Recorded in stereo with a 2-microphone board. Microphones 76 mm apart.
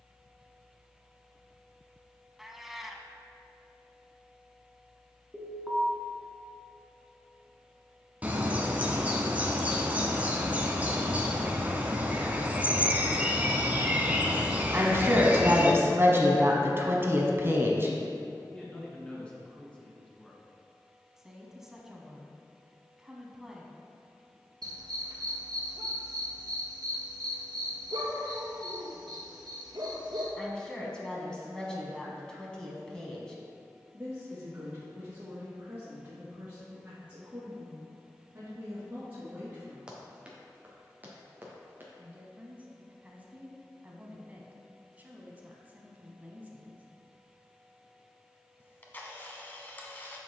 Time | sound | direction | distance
2.4 | a cat meowing | 5° right (ahead or behind) | 0.5 m
5.3 | an alarm | centre (ahead or behind) | 1.2 m
8.2 | a bird | 20° right (ahead or behind) | 0.8 m
14.7 | a woman speaking | 35° right (ahead or behind) | 1.1 m
18.5 | a man speaking | 15° left (ahead or behind) | 1.9 m
21.2 | a woman speaking | 5° right (ahead or behind) | 1.1 m
24.6 | a dog barking | 75° right (ahead or behind) | 1.5 m
30.4 | a woman speaking | 10° left (ahead or behind) | 1.4 m
33.9 | a woman speaking | 25° right (ahead or behind) | 2.5 m
39.9 | running footsteps | 10° right (ahead or behind) | 2.0 m
42.0 | a woman speaking | 25° right (ahead or behind) | 1.1 m
48.6 | a camera shutter | 25° left (ahead or behind) | 1.0 m